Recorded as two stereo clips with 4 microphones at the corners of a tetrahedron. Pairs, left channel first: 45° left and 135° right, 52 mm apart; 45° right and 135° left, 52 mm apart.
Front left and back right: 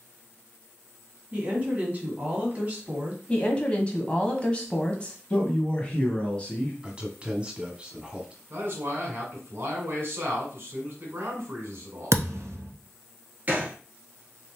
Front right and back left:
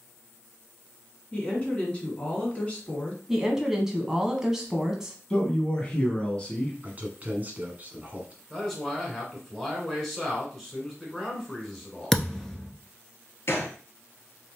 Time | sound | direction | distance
1.3 | a woman speaking | 95° right | 2.0 m
3.3 | a woman speaking | 70° left | 1.1 m
5.3 | a man speaking | straight ahead | 1.2 m
6.8 | a man speaking | 170° left | 1.2 m
8.5 | a man speaking | 125° right | 2 m
12.1 | a thud | 125° right | 1.0 m
13.5 | a gunshot | 80° right | 1.0 m